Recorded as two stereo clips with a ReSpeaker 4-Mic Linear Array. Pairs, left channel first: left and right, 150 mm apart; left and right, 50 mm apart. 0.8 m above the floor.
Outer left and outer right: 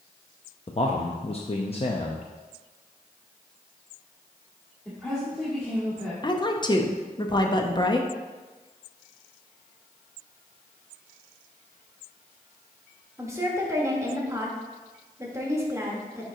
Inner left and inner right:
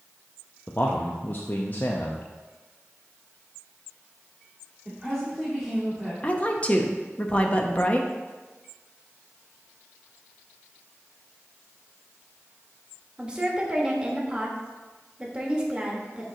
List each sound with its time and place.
0.7 s a man speaking: 40° left (ahead or behind), 0.5 m
4.8 s a woman speaking: centre (ahead or behind), 1.7 m
6.2 s a woman speaking: 30° left (ahead or behind), 0.7 m
13.2 s a woman speaking: 20° right (ahead or behind), 1.3 m